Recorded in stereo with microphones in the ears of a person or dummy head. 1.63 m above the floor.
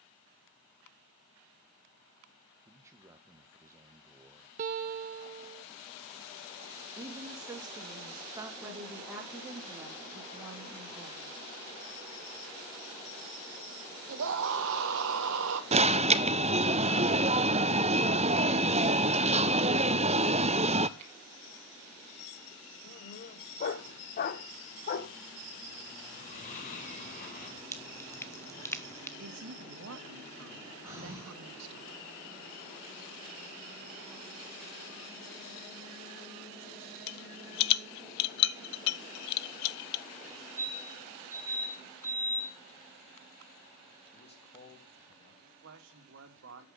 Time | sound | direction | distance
2.6 | a man speaking | 15° right (ahead or behind) | 2.0 m
4.6 | a guitar | 45° right (ahead or behind) | 0.7 m
7.0 | a woman speaking | 15° right (ahead or behind) | 2.5 m
8.6 | a woman speaking | 5° right (ahead or behind) | 3.5 m
14.1 | a scream | 65° right (ahead or behind) | 1.9 m
15.7 | an alarm | 25° right (ahead or behind) | 0.6 m
21.0 | a finger snap | 40° right (ahead or behind) | 3 m
22.8 | a dog barking | 50° left (ahead or behind) | 1.6 m
26.1 | breathing | 40° left (ahead or behind) | 3.5 m
27.7 | dripping | 10° left (ahead or behind) | 1.0 m
29.2 | a woman speaking | 80° right | 2.5 m
30.8 | breathing | 15° right (ahead or behind) | 6 m
37.1 | a rattle | 60° left (ahead or behind) | 0.5 m
40.3 | a fire alarm | 10° right (ahead or behind) | 4.5 m
44.1 | a man speaking | 30° left (ahead or behind) | 3 m
45.4 | a man speaking | 65° right (ahead or behind) | 3 m